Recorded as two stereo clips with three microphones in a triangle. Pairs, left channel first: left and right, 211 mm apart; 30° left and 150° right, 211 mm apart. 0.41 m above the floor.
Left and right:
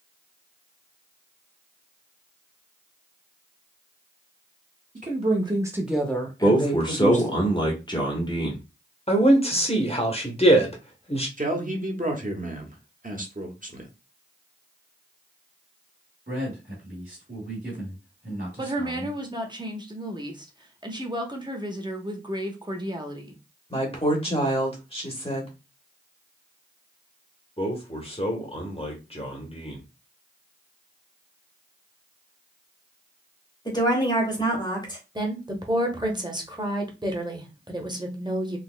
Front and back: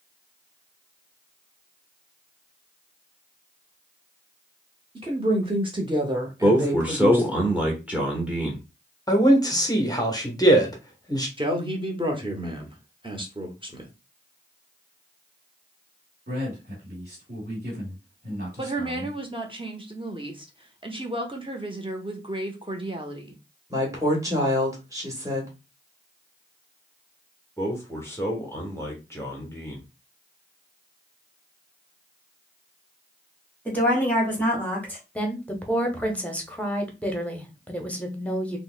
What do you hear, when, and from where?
5.0 s a woman speaking: 100° right, 1.1 m; by 7.4 s 130° left, 1.5 m
6.4 s a man speaking: 130° left, 1.0 m
9.1 s a man speaking: 80° left, 0.8 m
11.4 s a man speaking: 95° right, 0.9 m
16.3 s a man speaking: 120° right, 1.9 m
18.6 s a woman speaking: 130° right, 0.8 m
23.7 s a woman speaking: 140° left, 1.8 m
27.6 s a man speaking: 90° left, 1.0 m
33.6 s a woman speaking: 95° left, 1.4 m
35.1 s a woman speaking: 45° right, 0.9 m